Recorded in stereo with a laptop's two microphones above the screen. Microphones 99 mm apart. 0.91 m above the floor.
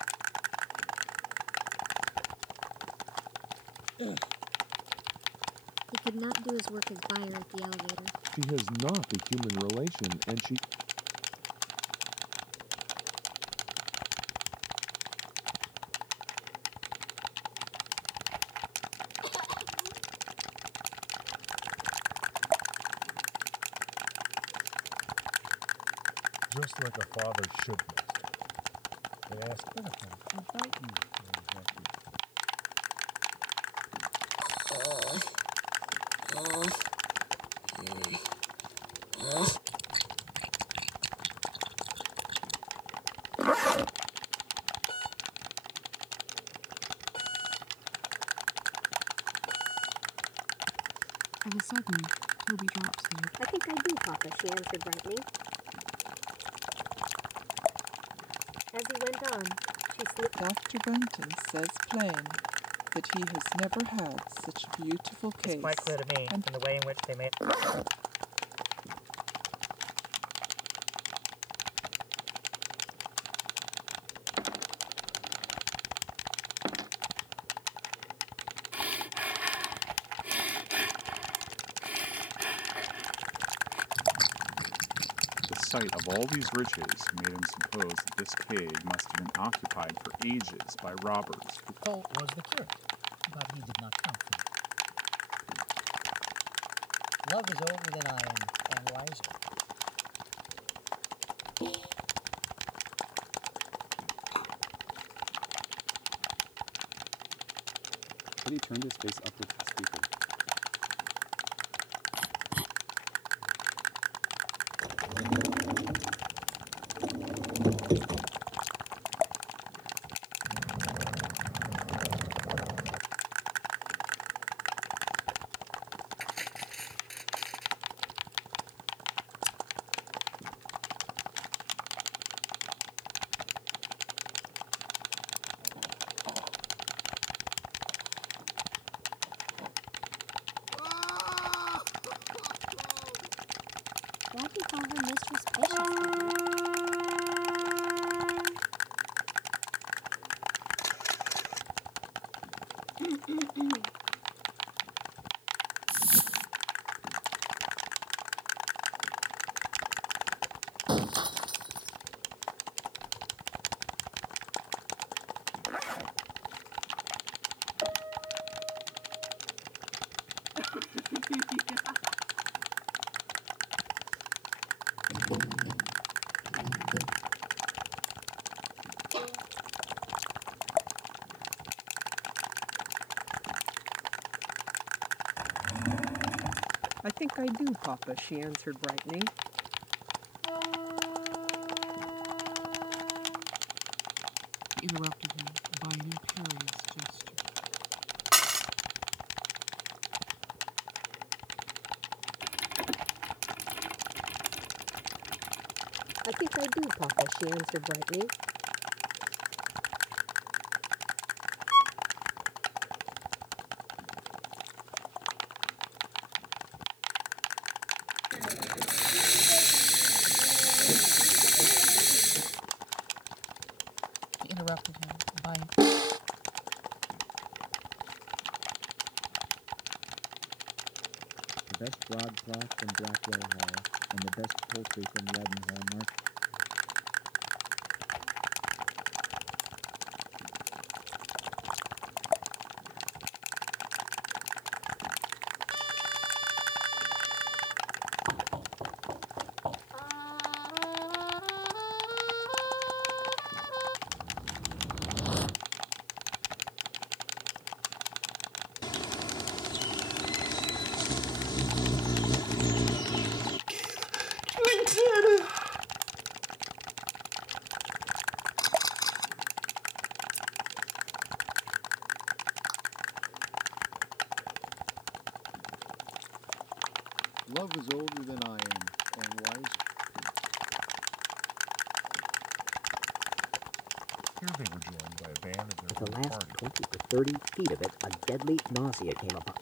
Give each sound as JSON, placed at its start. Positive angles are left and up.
{"t": 4.0, "sound": "a gasp", "side_deg": 70}
{"t": 5.9, "sound": "a woman speaking", "side_deg": -50}
{"t": 8.3, "sound": "a man speaking", "side_deg": -40}
{"t": 19.2, "sound": "a cough", "side_deg": 60}
{"t": 26.5, "sound": "a man speaking", "side_deg": 55}
{"t": 29.8, "sound": "a man speaking", "side_deg": 30}
{"t": 34.4, "sound": "breathing", "side_deg": 60}
{"t": 39.7, "sound": "chewing", "side_deg": -70}
{"t": 43.4, "sound": "a zipper", "side_deg": 0}
{"t": 44.9, "sound": "a doorbell", "side_deg": 75}
{"t": 51.5, "sound": "a woman speaking", "side_deg": 0}
{"t": 53.4, "sound": "a woman speaking", "side_deg": 25}
{"t": 58.7, "sound": "a woman speaking", "side_deg": 20}
{"t": 60.4, "sound": "a woman speaking", "side_deg": -60}
{"t": 65.4, "sound": "a man speaking", "side_deg": -30}
{"t": 67.4, "sound": "a zipper", "side_deg": -45}
{"t": 74.4, "sound": "a dropped coin", "side_deg": -40}
{"t": 78.7, "sound": "breathing", "side_deg": -15}
{"t": 84.0, "sound": "chewing", "side_deg": 55}
{"t": 85.5, "sound": "a man speaking", "side_deg": 30}
{"t": 91.8, "sound": "a man speaking", "side_deg": -55}
{"t": 97.2, "sound": "a man speaking", "side_deg": 75}
{"t": 101.6, "sound": "a snare drum", "side_deg": 55}
{"t": 104.3, "sound": "a clap", "side_deg": 85}
{"t": 108.4, "sound": "a man speaking", "side_deg": 70}
{"t": 112.1, "sound": "writing", "side_deg": -15}
{"t": 114.8, "sound": "a drawer", "side_deg": -45}
{"t": 120.4, "sound": "snoring", "side_deg": -35}
{"t": 126.2, "sound": "cutlery clinking", "side_deg": 5}
{"t": 129.4, "sound": "scissors", "side_deg": -5}
{"t": 135.4, "sound": "a drawer", "side_deg": -65}
{"t": 140.7, "sound": "crying", "side_deg": 40}
{"t": 144.3, "sound": "a woman speaking", "side_deg": -50}
{"t": 145.7, "sound": "a flute", "side_deg": -15}
{"t": 150.8, "sound": "a camera shutter", "side_deg": 35}
{"t": 153.0, "sound": "throat clearing", "side_deg": 30}
{"t": 155.9, "sound": "a whoosh", "side_deg": -70}
{"t": 160.9, "sound": "breaking glass", "side_deg": -50}
{"t": 165.7, "sound": "a zipper", "side_deg": 5}
{"t": 167.8, "sound": "a piano", "side_deg": -40}
{"t": 170.6, "sound": "laughter", "side_deg": -20}
{"t": 175.1, "sound": "a drawer", "side_deg": 50}
{"t": 179.1, "sound": "a violin", "side_deg": -70}
{"t": 185.4, "sound": "a drawer", "side_deg": 25}
{"t": 187.0, "sound": "a woman speaking", "side_deg": -20}
{"t": 190.4, "sound": "a flute", "side_deg": 55}
{"t": 194.8, "sound": "a woman speaking", "side_deg": -85}
{"t": 198.3, "sound": "dishes clattering", "side_deg": -5}
{"t": 202.4, "sound": "typing on a keyboard", "side_deg": -20}
{"t": 206.2, "sound": "a woman speaking", "side_deg": -50}
{"t": 211.7, "sound": "a violin", "side_deg": 20}
{"t": 218.3, "sound": "a hiss", "side_deg": 0}
{"t": 224.4, "sound": "a woman speaking", "side_deg": 55}
{"t": 225.8, "sound": "a snare drum", "side_deg": -45}
{"t": 231.7, "sound": "a man speaking", "side_deg": 40}
{"t": 245.7, "sound": "a trumpet", "side_deg": -60}
{"t": 248.3, "sound": "knocking", "side_deg": -70}
{"t": 249.9, "sound": "a trumpet", "side_deg": 35}
{"t": 254.1, "sound": "a whoosh", "side_deg": 15}
{"t": 258.8, "sound": "a bird", "side_deg": 45}
{"t": 263.7, "sound": "a sneeze", "side_deg": -10}
{"t": 268.6, "sound": "a camera shutter", "side_deg": 40}
{"t": 270.3, "sound": "scissors", "side_deg": 30}
{"t": 272.7, "sound": "tapping", "side_deg": -40}
{"t": 277.5, "sound": "a man speaking", "side_deg": 55}
{"t": 284.4, "sound": "a man speaking", "side_deg": -25}
{"t": 285.9, "sound": "a man speaking", "side_deg": 20}